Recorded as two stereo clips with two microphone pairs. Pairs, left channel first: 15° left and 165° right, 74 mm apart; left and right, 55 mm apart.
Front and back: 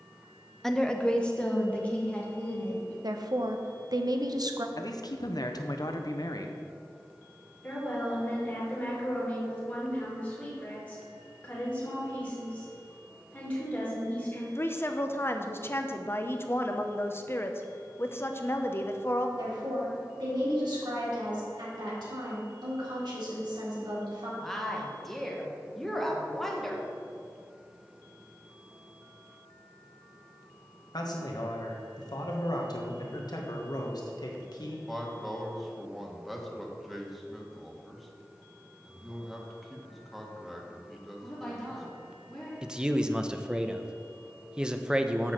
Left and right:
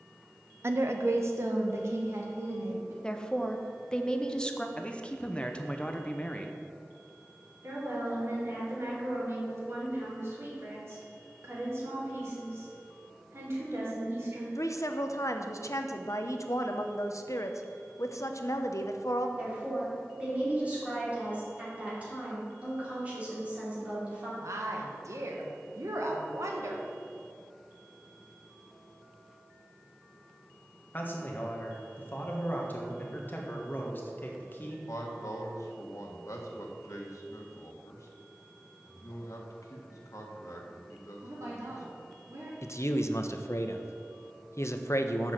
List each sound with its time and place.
0.6 s a woman speaking: 75° right, 0.7 m; by 2.9 s 60° right, 3 m
3.0 s a woman speaking: 165° left, 0.9 m
4.8 s a man speaking: 20° left, 0.8 m
7.6 s a woman speaking: 60° right, 4 m
14.6 s a woman speaking: 70° left, 0.8 m
19.4 s a woman speaking: 155° right, 3.5 m
24.4 s a woman speaking: 75° right, 1.6 m
30.9 s a man speaking: 35° left, 1.5 m
34.9 s a man speaking: 105° left, 1.5 m
41.2 s a woman speaking: 70° right, 3.5 m
42.6 s a man speaking: 115° left, 0.7 m